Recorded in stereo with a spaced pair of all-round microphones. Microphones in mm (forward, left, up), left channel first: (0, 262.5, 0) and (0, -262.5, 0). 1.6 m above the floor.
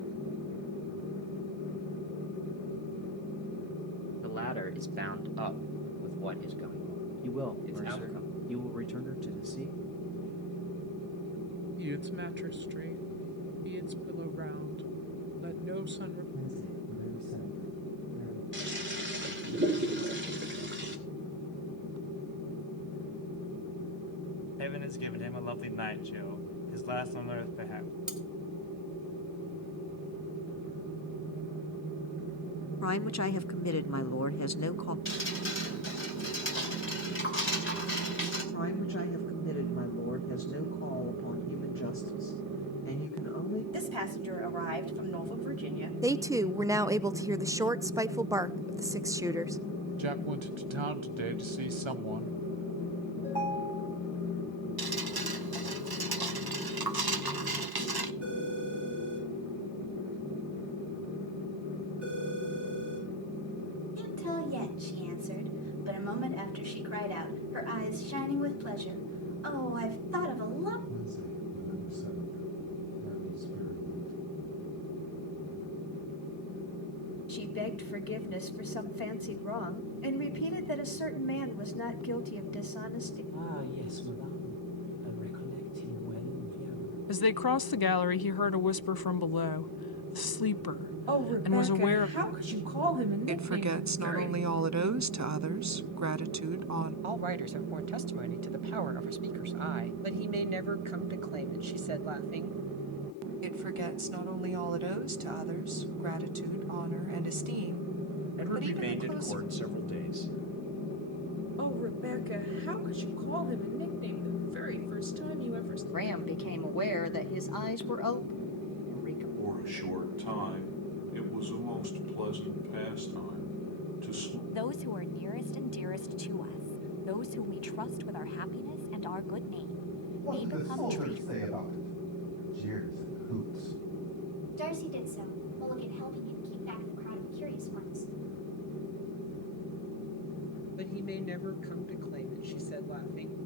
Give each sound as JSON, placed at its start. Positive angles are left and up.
{"t": 4.2, "sound": "a man speaking", "side_deg": 25, "distance_m": 1.5}
{"t": 7.2, "sound": "a man speaking", "side_deg": 0, "distance_m": 1.1}
{"t": 11.8, "sound": "a woman speaking", "side_deg": -20, "distance_m": 0.9}
{"t": 16.3, "sound": "a man speaking", "side_deg": -65, "distance_m": 5.0}
{"t": 18.5, "sound": "a toilet flushing", "side_deg": -20, "distance_m": 2.5}
{"t": 24.6, "sound": "a man speaking", "side_deg": 50, "distance_m": 1.0}
{"t": 28.1, "sound": "cutlery clinking", "side_deg": 0, "distance_m": 2.0}
{"t": 32.8, "sound": "a woman speaking", "side_deg": 30, "distance_m": 0.7}
{"t": 35.0, "sound": "dripping", "side_deg": 20, "distance_m": 4.0}
{"t": 38.5, "sound": "a woman speaking", "side_deg": 25, "distance_m": 2.0}
{"t": 43.7, "sound": "a woman speaking", "side_deg": -60, "distance_m": 3.5}
{"t": 46.0, "sound": "a woman speaking", "side_deg": -5, "distance_m": 0.6}
{"t": 50.0, "sound": "a man speaking", "side_deg": -60, "distance_m": 1.0}
{"t": 53.2, "sound": "a ringtone", "side_deg": -70, "distance_m": 9.5}
{"t": 54.8, "sound": "dripping", "side_deg": -45, "distance_m": 1.0}
{"t": 58.2, "sound": "a phone ringing", "side_deg": -50, "distance_m": 8.0}
{"t": 64.0, "sound": "a woman speaking", "side_deg": -30, "distance_m": 8.0}
{"t": 70.9, "sound": "a man speaking", "side_deg": -40, "distance_m": 9.5}
{"t": 77.3, "sound": "a woman speaking", "side_deg": 40, "distance_m": 3.0}
{"t": 83.3, "sound": "a woman speaking", "side_deg": 55, "distance_m": 2.5}
{"t": 87.1, "sound": "a woman speaking", "side_deg": 45, "distance_m": 0.5}
{"t": 91.1, "sound": "a woman speaking", "side_deg": -55, "distance_m": 2.0}
{"t": 93.3, "sound": "a woman speaking", "side_deg": -35, "distance_m": 0.5}
{"t": 97.0, "sound": "a man speaking", "side_deg": -65, "distance_m": 0.8}
{"t": 100.0, "sound": "a woman speaking", "side_deg": -65, "distance_m": 0.9}
{"t": 103.4, "sound": "a woman speaking", "side_deg": -70, "distance_m": 1.5}
{"t": 108.4, "sound": "a man speaking", "side_deg": -80, "distance_m": 2.0}
{"t": 111.6, "sound": "a woman speaking", "side_deg": -25, "distance_m": 2.5}
{"t": 115.9, "sound": "a woman speaking", "side_deg": 40, "distance_m": 1.7}
{"t": 119.4, "sound": "a man speaking", "side_deg": -45, "distance_m": 5.5}
{"t": 124.5, "sound": "a woman speaking", "side_deg": 55, "distance_m": 0.7}
{"t": 130.2, "sound": "a man speaking", "side_deg": -75, "distance_m": 8.5}
{"t": 134.6, "sound": "a woman speaking", "side_deg": -60, "distance_m": 8.5}
{"t": 140.8, "sound": "a woman speaking", "side_deg": 20, "distance_m": 1.7}